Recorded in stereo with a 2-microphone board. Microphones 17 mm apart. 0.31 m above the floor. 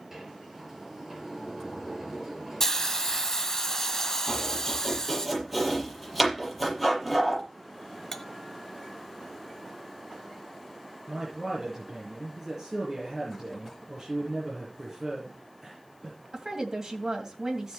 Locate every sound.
0.1 s a sliding door: 20° right (ahead or behind), 5.5 m
2.6 s a hiss: 20° left (ahead or behind), 1.2 m
4.3 s chopping: 5° right (ahead or behind), 7 m
8.1 s cutlery clinking: 25° left (ahead or behind), 1.0 m
11.1 s a man speaking: 10° right (ahead or behind), 4.5 m
16.3 s a woman speaking: 30° right (ahead or behind), 2 m